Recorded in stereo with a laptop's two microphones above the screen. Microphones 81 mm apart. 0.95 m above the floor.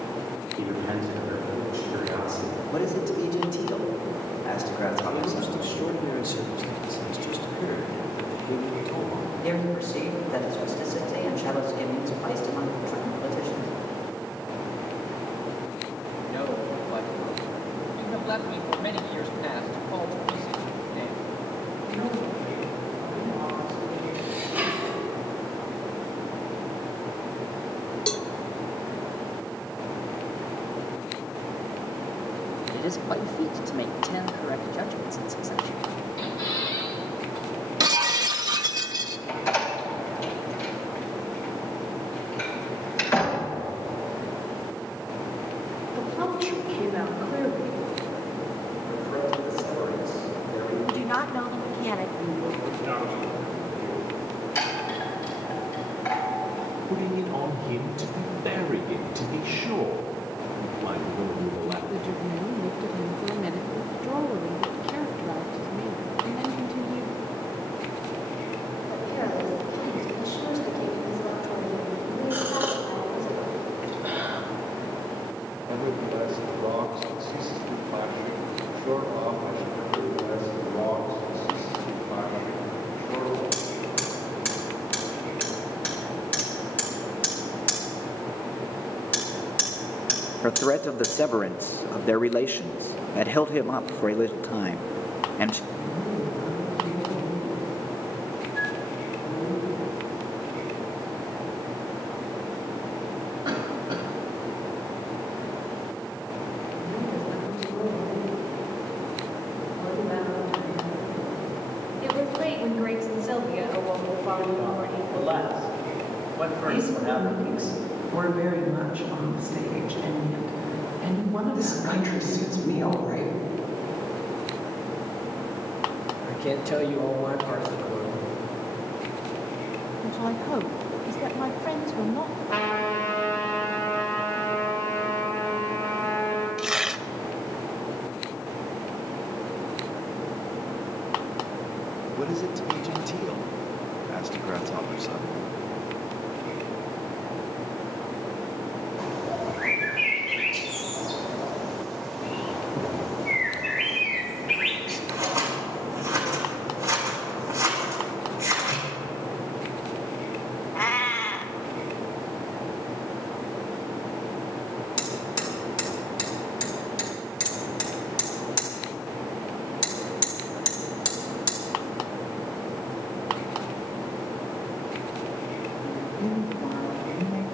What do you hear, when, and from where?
0.6 s a man speaking: 60° right (ahead or behind), 2.5 m
2.7 s a man speaking: 70° left (ahead or behind), 3.5 m
5.1 s a man speaking: 80° left, 2.5 m
9.4 s a man speaking: 45° left (ahead or behind), 4 m
16.2 s a man speaking: 60° left (ahead or behind), 1.3 m
21.9 s a man speaking: 35° right (ahead or behind), 5.5 m
24.1 s dishes clattering: 20° right (ahead or behind), 3 m
28.1 s a cowbell: 10° left (ahead or behind), 0.5 m
32.7 s a man speaking: 45° left (ahead or behind), 0.6 m
36.2 s a squeak: 60° left (ahead or behind), 2.5 m
37.8 s breaking glass: 50° right (ahead or behind), 0.5 m
39.3 s a door slam: 35° left (ahead or behind), 2.5 m
46.0 s a woman speaking: 10° right (ahead or behind), 3 m
48.9 s a man speaking: 80° left, 4.5 m
50.8 s a woman speaking: 30° left (ahead or behind), 0.7 m
52.2 s a man speaking: 25° right (ahead or behind), 2.5 m
54.5 s a chime: 45° left (ahead or behind), 5 m
56.9 s a man speaking: 55° right (ahead or behind), 0.9 m
61.9 s a woman speaking: 15° right (ahead or behind), 0.5 m
68.9 s a woman speaking: 70° left (ahead or behind), 5.5 m
72.3 s a gasp: 25° right (ahead or behind), 1.6 m
75.7 s a man speaking: 75° right (ahead or behind), 1.5 m
79.8 s a man speaking: 50° left (ahead or behind), 5.5 m
83.5 s hammering: 25° left (ahead or behind), 3 m
90.4 s a man speaking: 25° left (ahead or behind), 0.5 m
95.7 s a woman speaking: 65° left (ahead or behind), 5 m
98.5 s a flute: 20° left (ahead or behind), 1.1 m
103.5 s a cough: 80° right, 2 m
106.7 s a woman speaking: 45° left (ahead or behind), 4 m
112.0 s a woman speaking: 5° right (ahead or behind), 3 m
114.3 s a man speaking: 5° right (ahead or behind), 4.5 m
116.7 s a woman speaking: 15° right (ahead or behind), 5 m
121.5 s a woman speaking: 50° left (ahead or behind), 5.5 m
126.2 s a man speaking: 35° left (ahead or behind), 1.7 m
130.0 s a woman speaking: 35° left (ahead or behind), 0.7 m
132.5 s a trumpet: 55° left (ahead or behind), 2.5 m
136.6 s tearing paper: 10° right (ahead or behind), 0.7 m
142.2 s a man speaking: 5° right (ahead or behind), 0.6 m
149.0 s a bird: 10° left (ahead or behind), 1.5 m
155.1 s scissors: 40° right (ahead or behind), 4.5 m
160.8 s a cat meowing: 30° left (ahead or behind), 1.0 m
165.0 s hammering: 60° left (ahead or behind), 2.5 m
175.8 s a woman speaking: 65° left (ahead or behind), 1.1 m